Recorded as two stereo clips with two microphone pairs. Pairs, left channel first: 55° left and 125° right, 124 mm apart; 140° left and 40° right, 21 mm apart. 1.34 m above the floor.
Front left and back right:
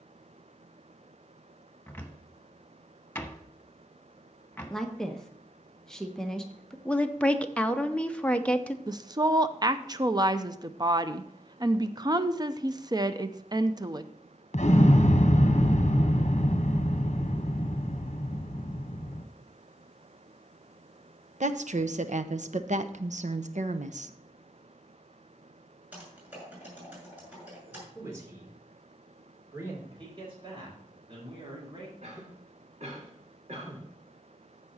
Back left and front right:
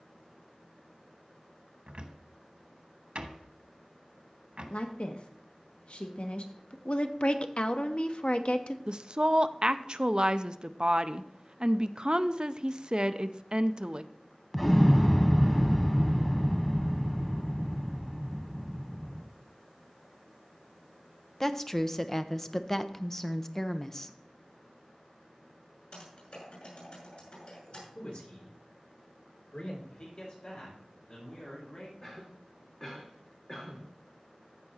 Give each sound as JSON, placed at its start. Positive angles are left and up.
{"t": 1.9, "sound": "a cupboard door", "azimuth_deg": -20, "distance_m": 1.2}
{"t": 4.7, "sound": "a woman speaking", "azimuth_deg": 140, "distance_m": 1.0}
{"t": 6.8, "sound": "a woman speaking", "azimuth_deg": 130, "distance_m": 0.9}
{"t": 8.9, "sound": "a woman speaking", "azimuth_deg": -70, "distance_m": 0.6}
{"t": 14.5, "sound": "an explosion", "azimuth_deg": 60, "distance_m": 0.9}
{"t": 21.4, "sound": "a woman speaking", "azimuth_deg": -140, "distance_m": 0.8}
{"t": 25.9, "sound": "typing on a keyboard", "azimuth_deg": 155, "distance_m": 6.5}
{"t": 27.9, "sound": "a man speaking", "azimuth_deg": 165, "distance_m": 4.5}
{"t": 29.9, "sound": "a man speaking", "azimuth_deg": 180, "distance_m": 4.0}
{"t": 32.0, "sound": "a cough", "azimuth_deg": -150, "distance_m": 3.0}